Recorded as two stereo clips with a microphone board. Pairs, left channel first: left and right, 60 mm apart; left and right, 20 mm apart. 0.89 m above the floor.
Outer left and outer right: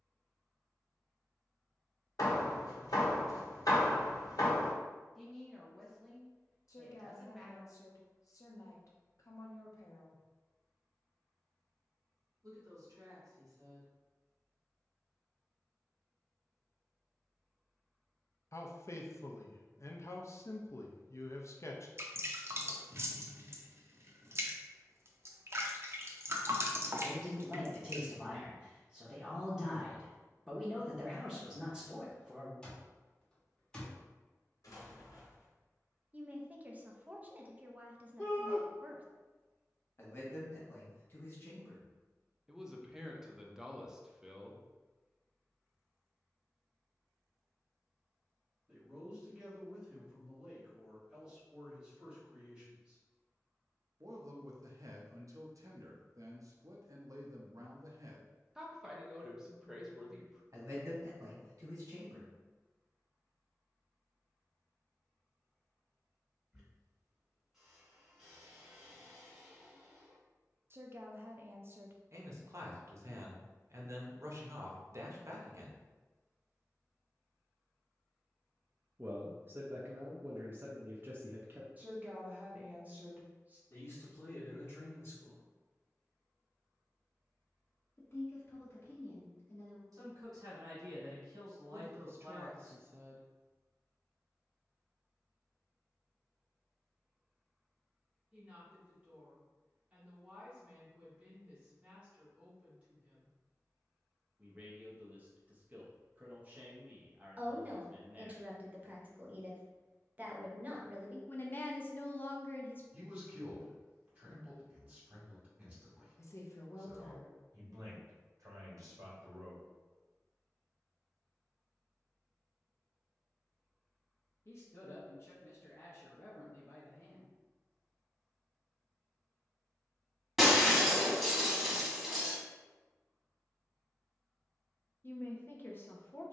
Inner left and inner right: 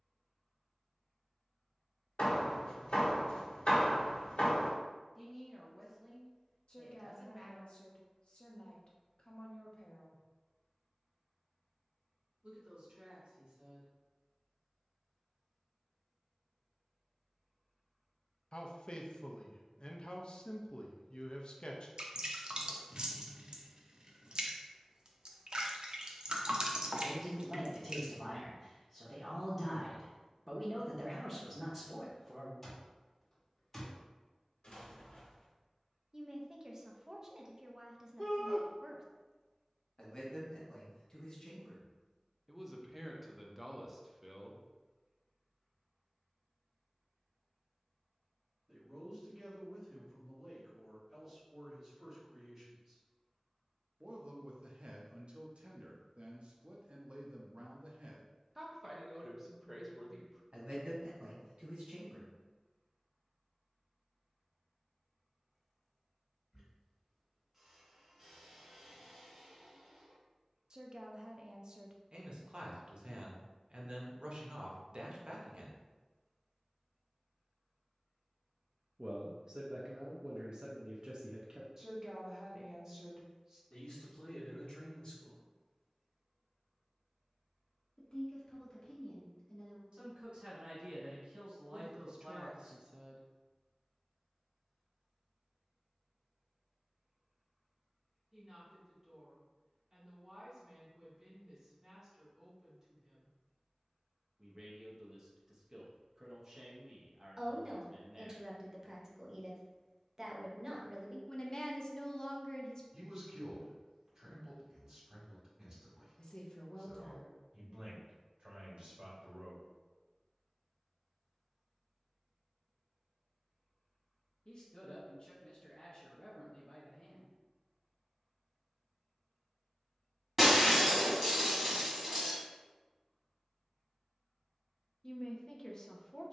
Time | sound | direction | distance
2.2 | hammering | 75° left (ahead or behind) | 0.9 m
5.2 | a woman speaking | centre (ahead or behind) | 0.9 m
6.7 | a woman speaking | 65° left (ahead or behind) | 0.8 m
12.4 | a woman speaking | 70° right (ahead or behind) | 1.4 m
18.5 | a man speaking | 50° left (ahead or behind) | 0.5 m
22.0 | dripping | 45° right (ahead or behind) | 0.5 m
27.0 | a man speaking | centre (ahead or behind) | 0.7 m
32.6 | an alarm clock | 15° left (ahead or behind) | 1.1 m
34.6 | an explosion | 75° left (ahead or behind) | 1.4 m
36.1 | a woman speaking | 25° right (ahead or behind) | 0.5 m
38.2 | a shout | 25° left (ahead or behind) | 0.9 m
40.0 | a man speaking | 40° left (ahead or behind) | 1.2 m
42.5 | a man speaking | 10° right (ahead or behind) | 0.5 m
48.7 | a man speaking | 10° right (ahead or behind) | 1.8 m
54.0 | a man speaking | 65° right (ahead or behind) | 0.6 m
58.5 | a woman speaking | 5° right (ahead or behind) | 0.8 m
60.5 | a man speaking | 70° right (ahead or behind) | 1.8 m
66.5 | a squeak | 5° right (ahead or behind) | 1.7 m
70.7 | a woman speaking | 40° right (ahead or behind) | 0.5 m
72.1 | a man speaking | 50° right (ahead or behind) | 0.8 m
79.0 | a man speaking | 35° right (ahead or behind) | 0.6 m
81.8 | a woman speaking | 25° right (ahead or behind) | 0.8 m
83.7 | a man speaking | 50° left (ahead or behind) | 1.2 m
88.0 | a woman speaking | 40° left (ahead or behind) | 1.0 m
89.9 | a man speaking | 70° right (ahead or behind) | 1.8 m
91.7 | a woman speaking | 40° right (ahead or behind) | 0.5 m
98.3 | a woman speaking | 25° right (ahead or behind) | 1.8 m
104.4 | a man speaking | 25° right (ahead or behind) | 0.9 m
107.4 | a woman speaking | 25° right (ahead or behind) | 0.8 m
111.3 | a woman speaking | 35° left (ahead or behind) | 0.6 m
112.9 | a man speaking | 30° right (ahead or behind) | 1.9 m
116.2 | a woman speaking | 50° left (ahead or behind) | 0.7 m
117.5 | a man speaking | 65° right (ahead or behind) | 1.7 m
124.5 | a man speaking | 45° left (ahead or behind) | 0.8 m
130.4 | breaking glass | 5° right (ahead or behind) | 1.2 m
135.0 | a woman speaking | 40° left (ahead or behind) | 0.6 m